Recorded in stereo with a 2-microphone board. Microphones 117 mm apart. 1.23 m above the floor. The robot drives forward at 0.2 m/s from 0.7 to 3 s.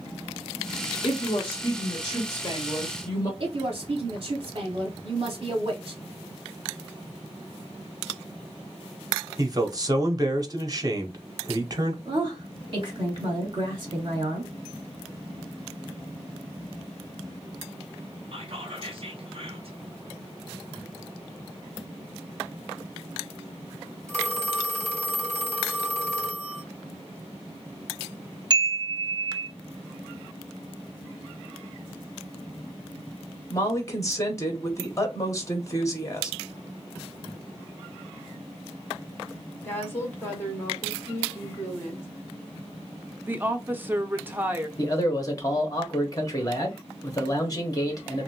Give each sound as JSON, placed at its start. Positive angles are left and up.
{"t": 1.0, "sound": "a woman speaking", "side_deg": 50, "distance_m": 0.8}
{"t": 3.4, "sound": "a woman speaking", "side_deg": -45, "distance_m": 0.7}
{"t": 9.4, "sound": "a man speaking", "side_deg": -35, "distance_m": 0.7}
{"t": 12.1, "sound": "a woman speaking", "side_deg": -45, "distance_m": 1.9}
{"t": 18.3, "sound": "whispering", "side_deg": -55, "distance_m": 1.0}
{"t": 24.1, "sound": "a phone ringing", "side_deg": 10, "distance_m": 2.5}
{"t": 28.5, "sound": "a chime", "side_deg": -40, "distance_m": 1.4}
{"t": 33.5, "sound": "a woman speaking", "side_deg": 25, "distance_m": 0.9}
{"t": 39.6, "sound": "a woman speaking", "side_deg": 20, "distance_m": 1.6}
{"t": 43.2, "sound": "a woman speaking", "side_deg": -15, "distance_m": 0.6}
{"t": 44.8, "sound": "a man speaking", "side_deg": 30, "distance_m": 1.1}